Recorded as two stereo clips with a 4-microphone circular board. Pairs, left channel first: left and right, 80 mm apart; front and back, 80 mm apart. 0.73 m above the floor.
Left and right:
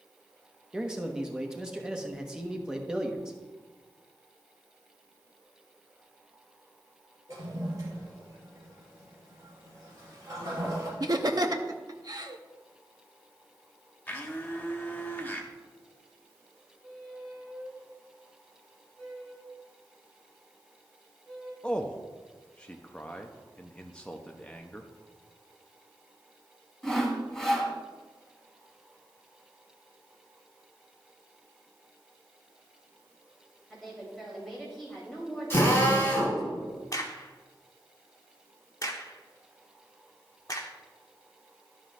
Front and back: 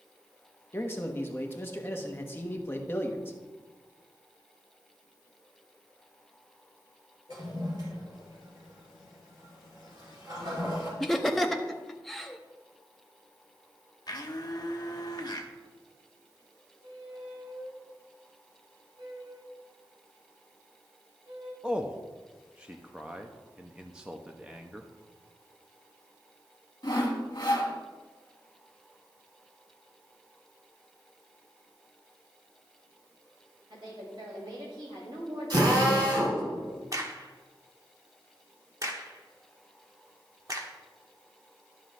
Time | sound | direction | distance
0.7 | a man speaking | 15° right | 1.1 m
7.3 | a toilet flushing | 135° right | 3 m
11.0 | laughter | 85° right | 0.8 m
14.1 | a blender | 25° left | 1.1 m
16.8 | a squeak | 170° left | 1.9 m
21.6 | a man speaking | 135° left | 0.6 m
26.8 | sawing | 5° left | 1.7 m
33.7 | a woman speaking | straight behind | 4 m
35.5 | a drill | 150° left | 3 m
36.9 | a crack | 135° left | 1.0 m